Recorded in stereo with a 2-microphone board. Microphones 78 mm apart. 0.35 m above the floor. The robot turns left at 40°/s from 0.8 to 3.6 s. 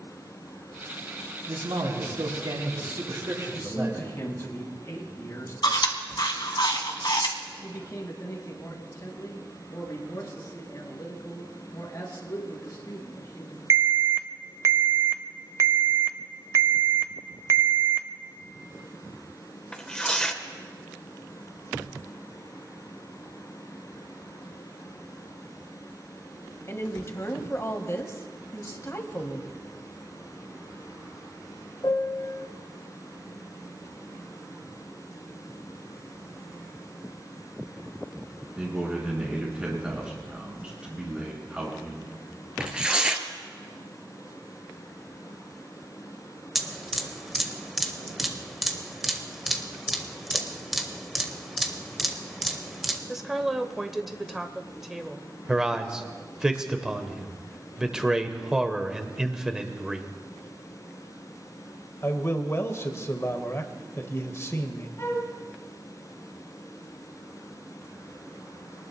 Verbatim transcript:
This Malik is still scanning for superscriptions. Led to him to be eight years. He became, if anything, more intently, more remorselessly analytical, more absolutely disputing the human. And in return for all this, you stifle me. They voted an aid of ten thousand pounds to be laid out in. Miss Carlyle pointed to the top of the table. Her eyes, fixed upon you, betrayed horror and infinite grief. I will well, said Sir Lamorak, that ye have seen me.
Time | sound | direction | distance
1.5 | a man speaking | 60° right | 3.5 m
3.5 | a man speaking | 40° left (ahead or behind) | 2.5 m
5.6 | chewing | 70° left (ahead or behind) | 1.8 m
7.6 | a man speaking | 45° left (ahead or behind) | 4.5 m
13.7 | an alarm | 35° right (ahead or behind) | 0.8 m
19.7 | tearing paper | 10° left (ahead or behind) | 1.2 m
26.7 | a woman speaking | 35° left (ahead or behind) | 1.8 m
31.8 | a piano | 50° left (ahead or behind) | 0.5 m
38.6 | a man speaking | 10° right (ahead or behind) | 3.5 m
42.6 | tearing paper | 10° right (ahead or behind) | 1.3 m
46.5 | dripping | centre (ahead or behind) | 1.6 m
53.1 | a woman speaking | centre (ahead or behind) | 1.0 m
55.5 | a man speaking | 10° right (ahead or behind) | 1.2 m
62.0 | a man speaking | 35° left (ahead or behind) | 1.5 m
65.0 | a flute | 35° left (ahead or behind) | 2.5 m